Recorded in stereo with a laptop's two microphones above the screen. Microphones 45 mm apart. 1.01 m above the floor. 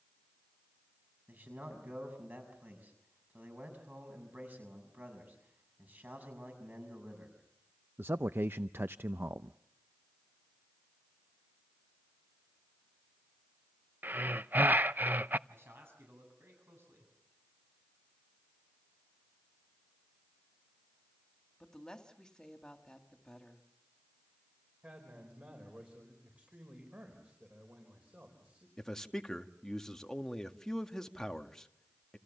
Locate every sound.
1.3 s a man speaking: 45° right (ahead or behind), 6.5 m
8.0 s a man speaking: 55° right (ahead or behind), 0.5 m
14.0 s breathing: 45° right (ahead or behind), 0.6 m
15.5 s a man speaking: 65° right (ahead or behind), 8.5 m
21.6 s a woman speaking: 15° left (ahead or behind), 2 m
24.8 s a man speaking: 35° right (ahead or behind), 4.5 m
28.8 s a man speaking: 15° left (ahead or behind), 1.9 m